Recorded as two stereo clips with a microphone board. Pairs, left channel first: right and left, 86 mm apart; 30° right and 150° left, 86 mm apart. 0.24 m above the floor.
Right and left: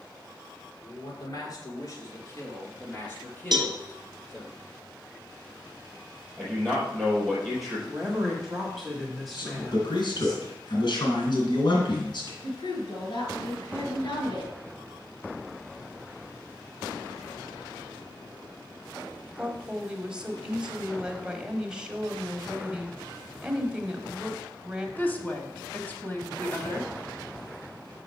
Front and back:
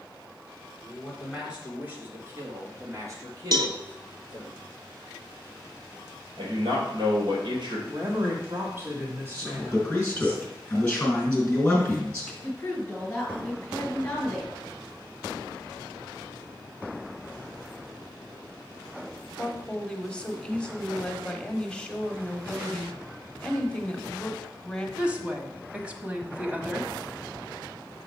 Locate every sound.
0.8 s a man speaking: 115° right, 3.5 m; by 4.5 s 175° right, 5 m
3.5 s a cowbell: 120° left, 1.0 m
6.4 s a man speaking: straight behind, 4.5 m
7.9 s a man speaking: straight behind, 1.5 m
9.3 s a man speaking: 100° right, 3.5 m
12.4 s a woman speaking: 100° right, 3 m
19.4 s a woman speaking: 25° left, 1.0 m
25.0 s a woman speaking: 140° right, 1.3 m